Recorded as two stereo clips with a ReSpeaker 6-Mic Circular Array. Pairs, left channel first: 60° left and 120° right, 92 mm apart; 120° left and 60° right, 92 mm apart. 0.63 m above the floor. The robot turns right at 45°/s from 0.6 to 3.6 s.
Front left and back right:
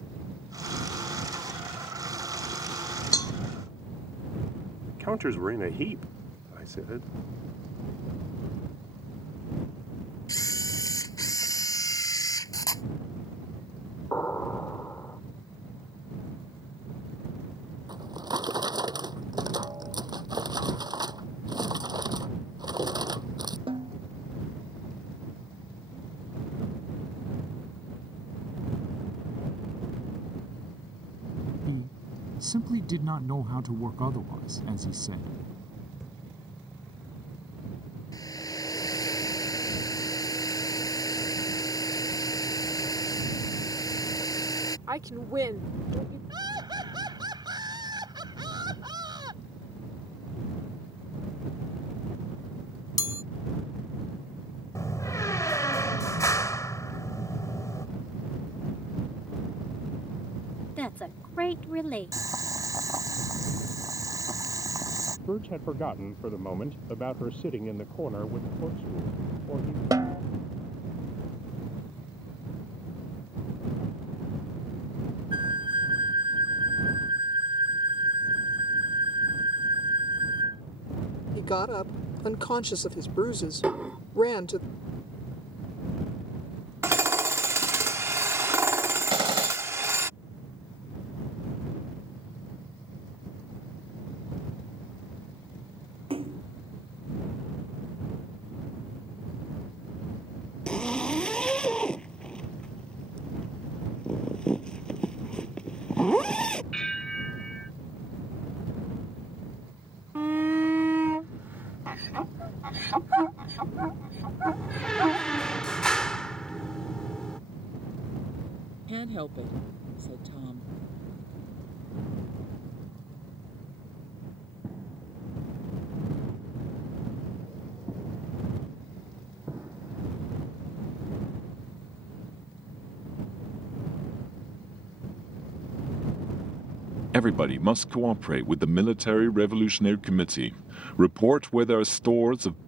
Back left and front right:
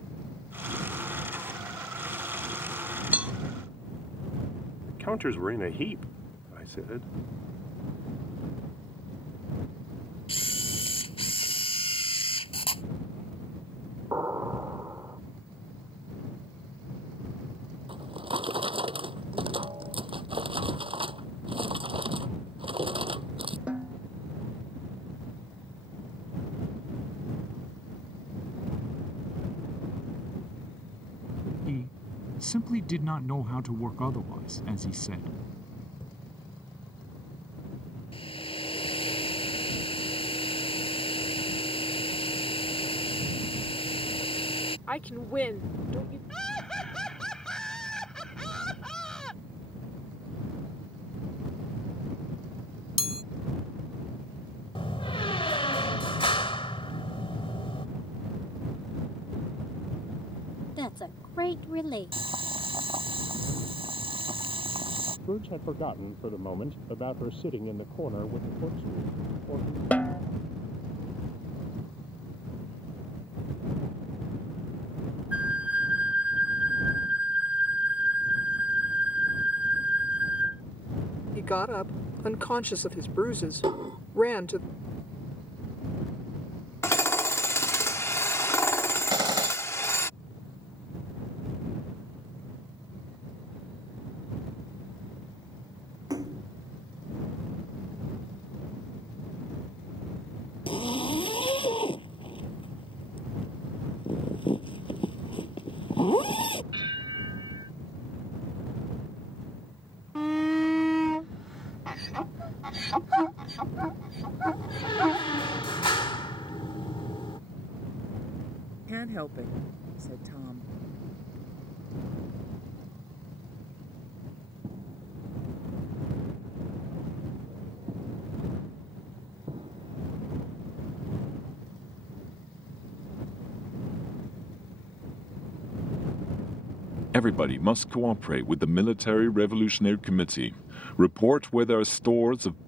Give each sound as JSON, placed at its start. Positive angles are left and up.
{"t": 3.1, "sound": "a cowbell", "azimuth_deg": 15}
{"t": 4.9, "sound": "a man speaking", "azimuth_deg": -175}
{"t": 10.3, "sound": "a camera shutter", "azimuth_deg": 110}
{"t": 14.1, "sound": "an explosion", "azimuth_deg": -5}
{"t": 17.9, "sound": "a drawer", "azimuth_deg": -80}
{"t": 23.7, "sound": "a snare drum", "azimuth_deg": -135}
{"t": 31.7, "sound": "a man speaking", "azimuth_deg": -160}
{"t": 36.0, "sound": "a thud", "azimuth_deg": 155}
{"t": 38.1, "sound": "a hair dryer", "azimuth_deg": 110}
{"t": 44.9, "sound": "a woman speaking", "azimuth_deg": -165}
{"t": 46.3, "sound": "laughter", "azimuth_deg": -160}
{"t": 53.0, "sound": "a chime", "azimuth_deg": 110}
{"t": 54.8, "sound": "a door slam", "azimuth_deg": 115}
{"t": 60.8, "sound": "a woman speaking", "azimuth_deg": 130}
{"t": 62.1, "sound": "boiling", "azimuth_deg": -70}
{"t": 65.3, "sound": "a man speaking", "azimuth_deg": 135}
{"t": 69.9, "sound": "a snare drum", "azimuth_deg": -165}
{"t": 75.3, "sound": "a flute", "azimuth_deg": -135}
{"t": 81.3, "sound": "a woman speaking", "azimuth_deg": 50}
{"t": 83.6, "sound": "dishes clattering", "azimuth_deg": -45}
{"t": 86.8, "sound": "hammering", "azimuth_deg": 180}
{"t": 89.1, "sound": "a gunshot", "azimuth_deg": -95}
{"t": 96.1, "sound": "a splash", "azimuth_deg": -110}
{"t": 100.7, "sound": "a zipper", "azimuth_deg": 140}
{"t": 106.7, "sound": "a bell", "azimuth_deg": -25}
{"t": 110.2, "sound": "a shout", "azimuth_deg": -140}
{"t": 114.5, "sound": "a door slam", "azimuth_deg": 140}
{"t": 118.9, "sound": "a woman speaking", "azimuth_deg": -120}
{"t": 124.6, "sound": "footsteps", "azimuth_deg": -40}
{"t": 137.1, "sound": "a man speaking", "azimuth_deg": 180}